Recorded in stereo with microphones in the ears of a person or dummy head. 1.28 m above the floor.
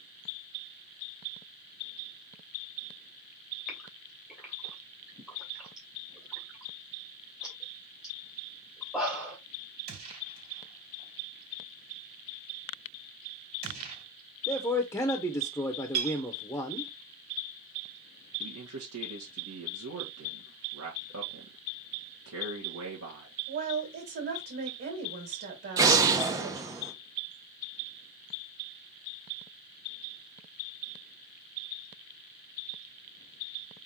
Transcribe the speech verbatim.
Therefore, it cannot be destroyed by the whim of one. The interest it is to be absorbed in, wrapped up in, carried away by. Well, it's enough to make anyone step back.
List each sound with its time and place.
3.7 s a gasp: 5° right (ahead or behind), 2.5 m
9.9 s a gunshot: 45° right (ahead or behind), 4 m
14.5 s a man speaking: 10° left (ahead or behind), 0.7 m
15.9 s a clink: 50° right (ahead or behind), 2.5 m
18.4 s a man speaking: 80° right, 1.4 m
23.5 s a woman speaking: 55° right (ahead or behind), 2.0 m
25.8 s an explosion: 20° right (ahead or behind), 0.9 m